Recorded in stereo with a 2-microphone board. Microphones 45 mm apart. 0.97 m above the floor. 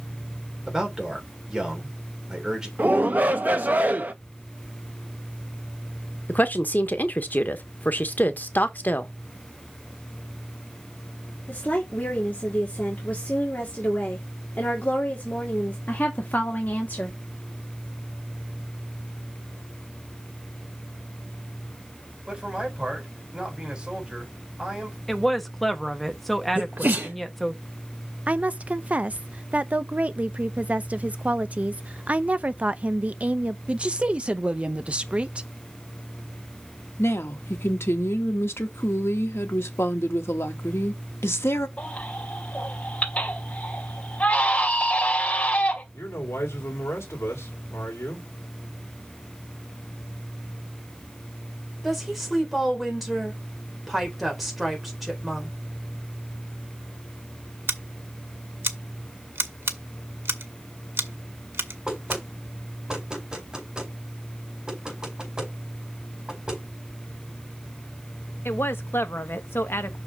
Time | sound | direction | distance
0.7 | a man speaking | 15° right (ahead or behind) | 3 m
2.8 | a shout | 40° right (ahead or behind) | 1.1 m
6.3 | a woman speaking | 40° left (ahead or behind) | 1.1 m
11.5 | a woman speaking | 40° left (ahead or behind) | 2.5 m
15.9 | a woman speaking | 40° left (ahead or behind) | 1.5 m
22.3 | a man speaking | 20° right (ahead or behind) | 5 m
25.1 | a woman speaking | 5° left (ahead or behind) | 1.1 m
26.6 | a sneeze | 50° right (ahead or behind) | 1.1 m
28.3 | a woman speaking | 35° right (ahead or behind) | 0.5 m
33.7 | a woman speaking | 25° right (ahead or behind) | 0.7 m
37.0 | a woman speaking | 75° left (ahead or behind) | 1.3 m
41.8 | a baby crying | 30° left (ahead or behind) | 2.5 m
45.9 | a man speaking | 80° left | 2.5 m
51.8 | a woman speaking | centre (ahead or behind) | 3.5 m
57.7 | scissors | 60° right (ahead or behind) | 1.2 m
61.9 | knocking | 15° right (ahead or behind) | 5 m
68.5 | a woman speaking | 60° left (ahead or behind) | 1.1 m